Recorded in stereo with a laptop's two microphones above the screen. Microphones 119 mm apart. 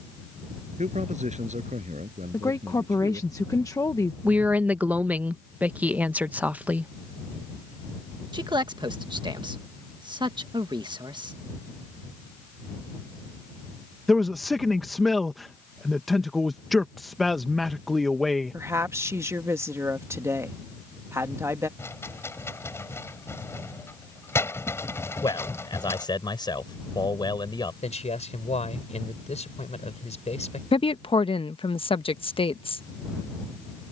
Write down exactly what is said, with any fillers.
Two propositions are coherent when the great corporations who control these. We're in the gloaming, Becky answered softly. She collects postage stamps. Such a resource. There was a sickening smell, and the tentacle was jerked spasmodically away. Perhaps she's your visitor of today. Hadn't I bet? Well, as I said myself, all well in the up. Then she asked him why, in the disappointment of his base spec. Tribute poured in from the subject states.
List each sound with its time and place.
0.8 s a man speaking: 80° right
2.3 s a woman speaking: 30° left (ahead or behind)
4.2 s a woman speaking: 15° right (ahead or behind)
8.3 s a man speaking: 40° right (ahead or behind)
14.1 s a man speaking: centre (ahead or behind)
18.5 s a woman speaking: 25° right (ahead or behind)
21.8 s a rattle: 20° left (ahead or behind)
25.2 s a man speaking: 40° left (ahead or behind)
27.8 s a man speaking: 70° left (ahead or behind)
30.7 s a woman speaking: 50° left (ahead or behind)